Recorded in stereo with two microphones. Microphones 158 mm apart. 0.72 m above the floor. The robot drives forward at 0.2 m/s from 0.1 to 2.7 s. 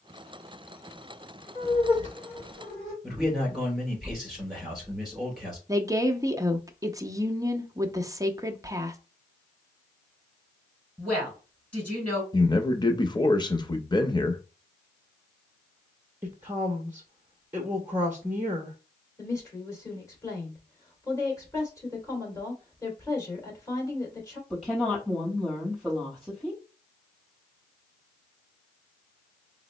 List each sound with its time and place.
1.6 s laughter: 40° left (ahead or behind), 2.0 m
3.0 s a man speaking: centre (ahead or behind), 2.5 m
5.7 s a woman speaking: 20° right (ahead or behind), 0.5 m
11.0 s a woman speaking: 10° left (ahead or behind), 3 m
12.3 s a man speaking: 25° left (ahead or behind), 0.6 m
16.2 s a woman speaking: 15° right (ahead or behind), 0.7 m
19.2 s a woman speaking: 20° left (ahead or behind), 2 m
24.5 s a woman speaking: centre (ahead or behind), 3 m